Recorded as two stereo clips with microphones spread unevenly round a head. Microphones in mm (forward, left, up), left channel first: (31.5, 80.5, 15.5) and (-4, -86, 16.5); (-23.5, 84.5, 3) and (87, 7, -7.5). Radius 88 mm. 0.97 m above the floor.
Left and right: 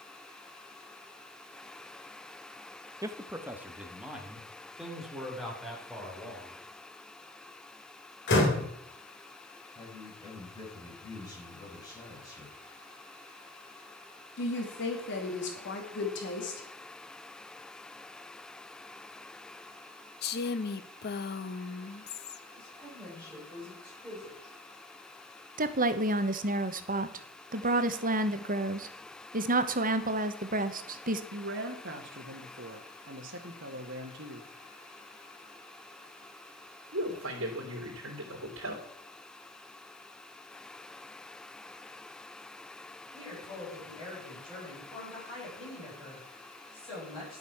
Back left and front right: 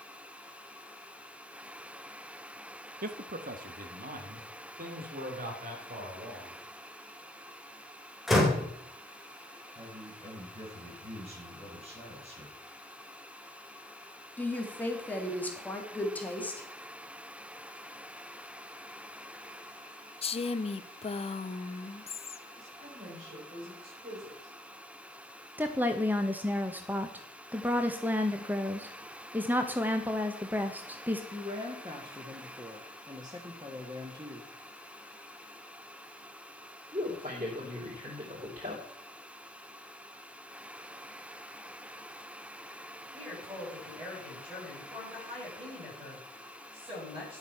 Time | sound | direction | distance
3.0 | a man speaking | 30° right | 1.0 m
8.3 | a door slam | 55° left | 3.5 m
9.8 | a man speaking | 10° left | 7 m
14.4 | a woman speaking | 65° left | 2.5 m
20.2 | a woman speaking | 100° left | 1.0 m
22.6 | a woman speaking | 5° right | 5.5 m
25.6 | a woman speaking | 105° right | 1.1 m
31.3 | a woman speaking | 100° right | 1.6 m
36.9 | a man speaking | 95° right | 3.5 m
43.1 | a woman speaking | 15° left | 9 m